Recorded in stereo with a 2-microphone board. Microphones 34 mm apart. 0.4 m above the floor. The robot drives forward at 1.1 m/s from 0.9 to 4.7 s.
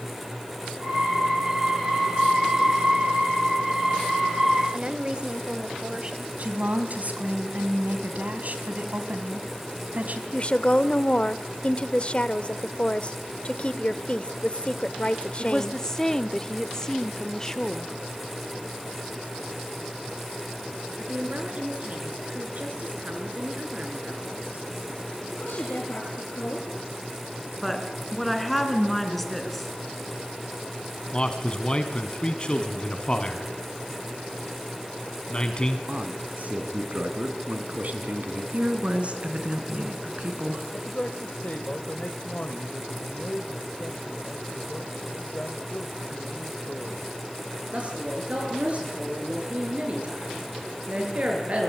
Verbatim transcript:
An unreasoning form of coercion. To long to scream and you make a dash for the opening. That you, you shall go no more into the shadows of the forest to keep your feast with secret rites of shame. It was the same that he had seen from the shore. The umbrella in the cave was just as common as any other umbrella. Oh, the death box is cold. But what I have in mind is this. Lost his wife and three children in a fire. Nineteen. On, said Hoopdriver, when the question came to him. Here was evidently a people. What would you like to say about the next morning that the noise of the country and the work of the ground truth to the new story? Thus the way felt merciful and will be many times. They fared better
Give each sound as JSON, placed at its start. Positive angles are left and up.
{"t": 4.7, "sound": "a woman speaking", "side_deg": -30, "distance_m": 2.0}
{"t": 6.4, "sound": "a woman speaking", "side_deg": -50, "distance_m": 3.0}
{"t": 10.3, "sound": "a woman speaking", "side_deg": 40, "distance_m": 1.1}
{"t": 15.4, "sound": "a woman speaking", "side_deg": 20, "distance_m": 0.9}
{"t": 21.0, "sound": "a woman speaking", "side_deg": -45, "distance_m": 5.5}
{"t": 25.3, "sound": "a woman speaking", "side_deg": 70, "distance_m": 8.5}
{"t": 27.6, "sound": "a woman speaking", "side_deg": 5, "distance_m": 4.0}
{"t": 31.1, "sound": "a man speaking", "side_deg": 30, "distance_m": 3.0}
{"t": 35.9, "sound": "a man speaking", "side_deg": -50, "distance_m": 3.0}
{"t": 38.5, "sound": "a woman speaking", "side_deg": -40, "distance_m": 3.5}
{"t": 40.7, "sound": "a man speaking", "side_deg": 50, "distance_m": 1.4}
{"t": 47.7, "sound": "a man speaking", "side_deg": -40, "distance_m": 8.0}